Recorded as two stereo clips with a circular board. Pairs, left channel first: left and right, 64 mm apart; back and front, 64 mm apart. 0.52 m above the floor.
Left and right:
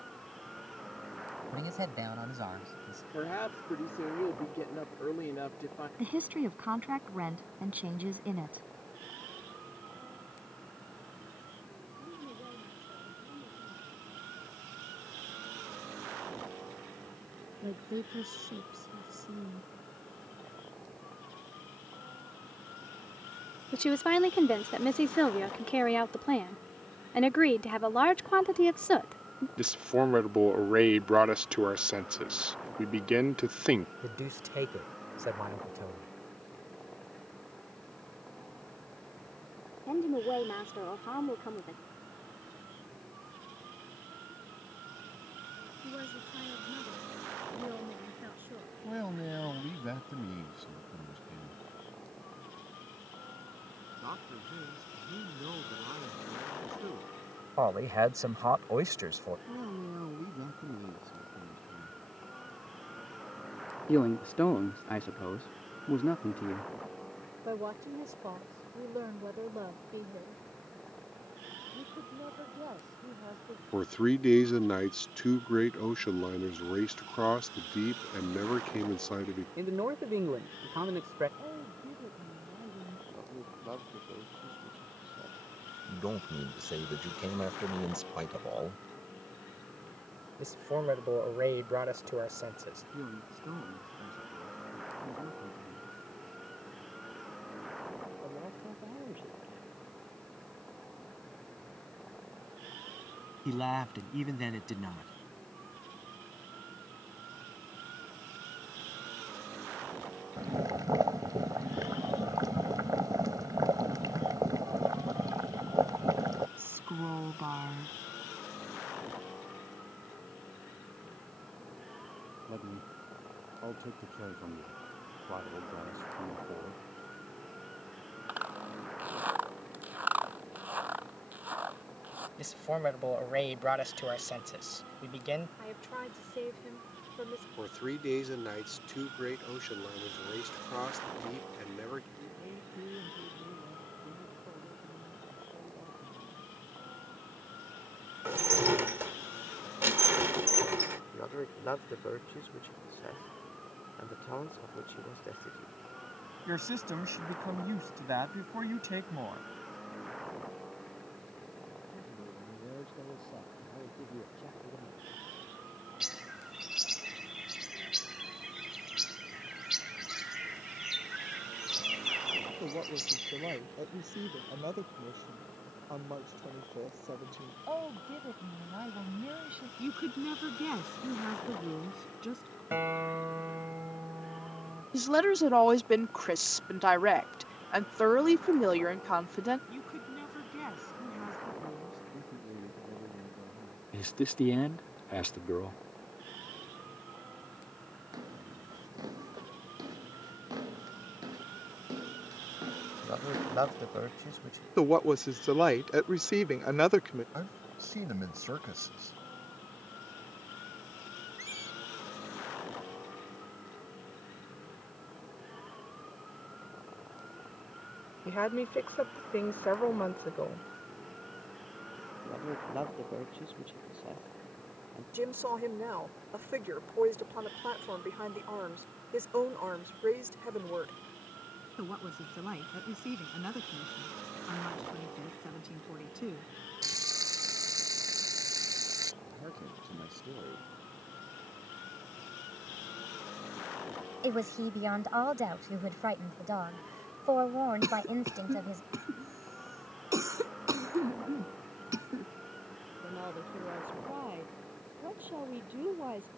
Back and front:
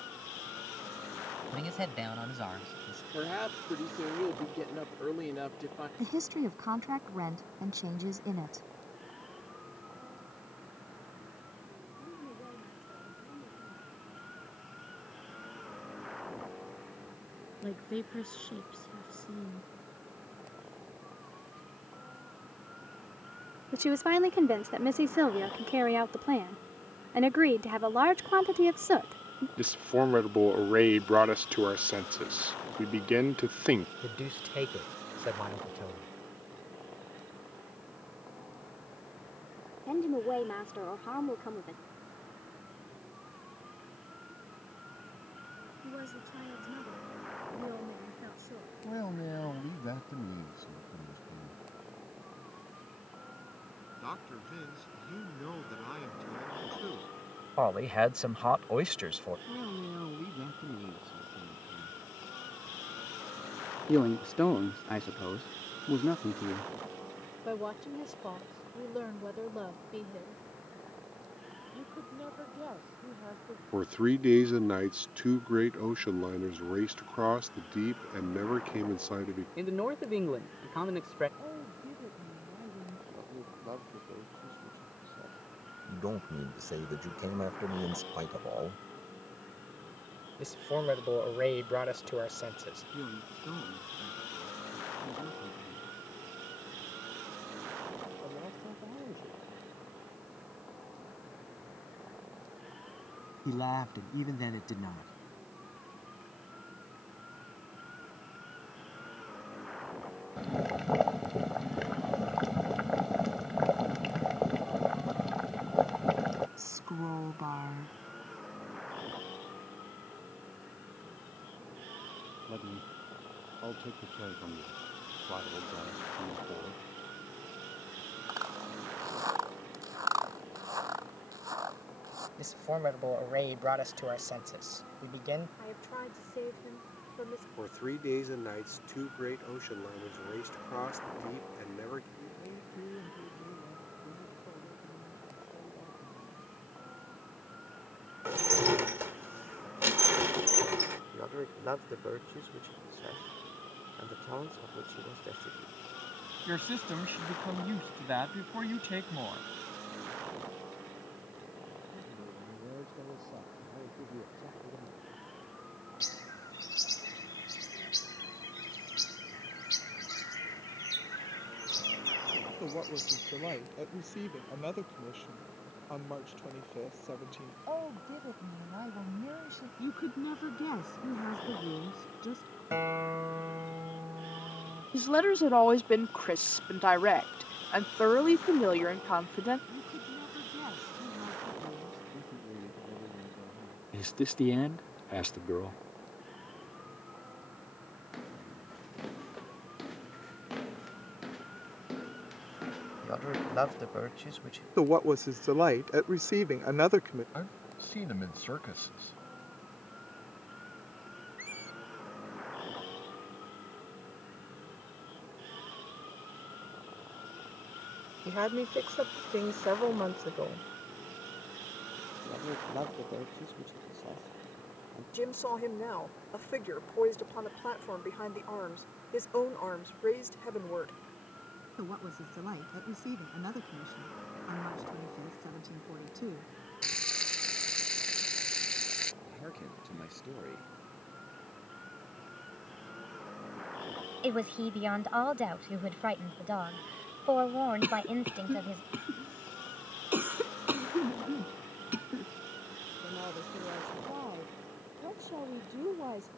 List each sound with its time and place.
1.5 s a man speaking: 80° right; by 3.0 s 100° right
3.1 s a woman speaking: 90° left
6.0 s a woman speaking: 25° right
12.0 s a woman speaking: 130° right
17.6 s a woman speaking: 105° right
23.7 s a woman speaking: 25° left
29.6 s a man speaking: 40° right
34.0 s a man speaking: 65° right
39.9 s a woman speaking: 125° left
45.8 s a woman speaking: 35° right
48.8 s a man speaking: straight behind
54.0 s a man speaking: 90° right
57.6 s a man speaking: 75° right
59.5 s a man speaking: 80° right
63.9 s a man speaking: 120° left
67.5 s a woman speaking: 80° right
71.7 s a woman speaking: 70° right
73.7 s a man speaking: 25° left
79.6 s a man speaking: 80° right
81.4 s a woman speaking: 50° right
83.1 s a man speaking: 15° right
85.8 s a man speaking: 15° right
90.4 s a man speaking: 90° right
92.9 s a man speaking: 110° right
98.2 s a man speaking: 30° right
103.5 s a man speaking: straight behind
110.4 s boiling: 85° right
116.6 s a woman speaking: 40° right
122.5 s a man speaking: 65° right
128.3 s a zipper: 30° right
132.4 s a man speaking: straight ahead
135.6 s a woman speaking: 175° left
137.6 s a man speaking: 175° left
142.2 s a man speaking: 140° right
148.2 s dishes clattering: 45° right
151.1 s a man speaking: 40° left
156.5 s a woman speaking: 60° right
161.9 s a man speaking: 10° left
166.0 s a bird: 175° right
172.6 s a woman speaking: 90° right
177.7 s a woman speaking: 25° right
179.8 s a woman speaking: 175° right
182.7 s a guitar: 40° right
184.9 s a woman speaking: straight behind
189.7 s a woman speaking: 5° right
192.1 s a man speaking: 75° right
193.9 s a man speaking: 130° left
198.1 s footsteps: 90° right; by 203.8 s 85° right
203.0 s a man speaking: 90° right
204.8 s a woman speaking: 15° right
207.3 s a man speaking: 125° right
211.4 s a squeak: 55° right
218.2 s a woman speaking: 30° left
222.2 s a man speaking: 20° right
225.1 s a woman speaking: 135° right
231.8 s a woman speaking: 15° right
236.8 s frying: 105° right
239.2 s a man speaking: 90° right
244.2 s a woman speaking: 70° right
247.8 s a cough: 60° right
253.0 s a woman speaking: 30° right